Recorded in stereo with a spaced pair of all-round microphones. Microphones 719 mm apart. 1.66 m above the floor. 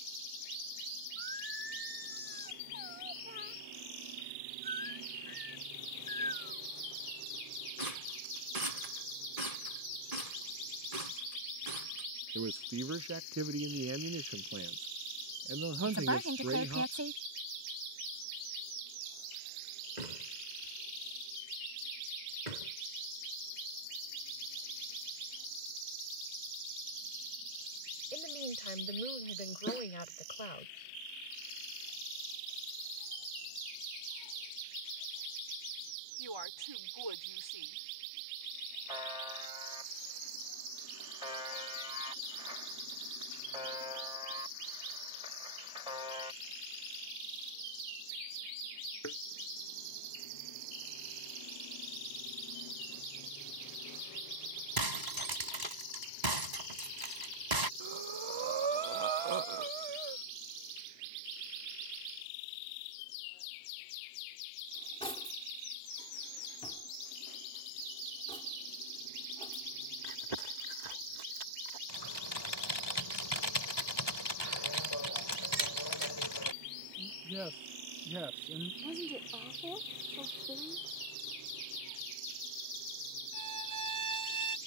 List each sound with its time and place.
1.2 s singing: 15° right (ahead or behind)
7.8 s a rattle: 60° right (ahead or behind)
12.3 s a man speaking: 20° right (ahead or behind)
15.8 s a woman speaking: 20° right (ahead or behind)
20.0 s a door slam: 70° right (ahead or behind)
28.1 s a woman speaking: 70° left (ahead or behind)
29.7 s a snare drum: 15° left (ahead or behind)
36.2 s a woman speaking: 40° right (ahead or behind)
38.9 s a buzzer: 55° left (ahead or behind)
49.0 s a thud: 20° left (ahead or behind)
54.8 s breaking glass: 75° right (ahead or behind)
57.8 s breathing: 45° right (ahead or behind)
64.7 s cutlery clinking: 5° left (ahead or behind)
70.0 s chewing: 65° right (ahead or behind)
71.9 s typing on a keyboard: 35° left (ahead or behind)
75.5 s a camera shutter: 85° right
77.0 s a man speaking: centre (ahead or behind)
78.8 s a woman speaking: 5° right (ahead or behind)
83.3 s a violin: 70° right (ahead or behind)